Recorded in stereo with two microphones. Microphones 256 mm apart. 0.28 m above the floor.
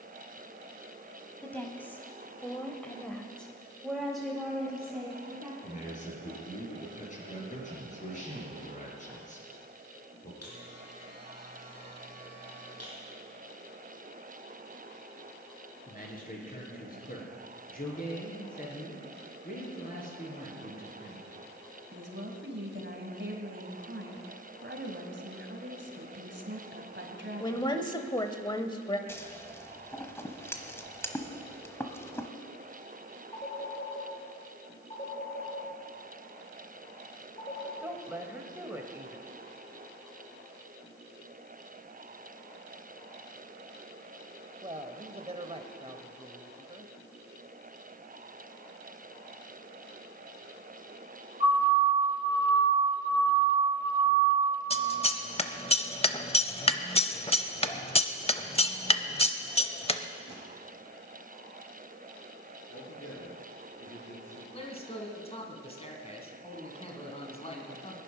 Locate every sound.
1.4 s a woman speaking: 5° left (ahead or behind), 2 m; by 5.5 s centre (ahead or behind), 3 m
5.6 s a man speaking: 30° left (ahead or behind), 4.5 m
10.4 s a buzzer: 70° left (ahead or behind), 3.5 m
15.9 s a man speaking: 35° left (ahead or behind), 4 m
21.9 s a woman speaking: 45° right (ahead or behind), 2 m
27.4 s a woman speaking: 15° left (ahead or behind), 0.9 m
29.1 s scissors: 10° left (ahead or behind), 1.0 m
33.3 s a phone ringing: 25° left (ahead or behind), 5 m
37.8 s a woman speaking: 10° right (ahead or behind), 1.3 m
44.6 s a man speaking: 25° right (ahead or behind), 1.0 m
51.4 s a siren: 50° left (ahead or behind), 6 m; by 54.4 s 25° left (ahead or behind), 7 m
54.7 s scissors: 25° left (ahead or behind), 0.7 m
60.3 s a pop: 55° left (ahead or behind), 5.5 m
62.7 s a man speaking: 70° left (ahead or behind), 5.5 m
64.5 s a man speaking: 25° left (ahead or behind), 2.5 m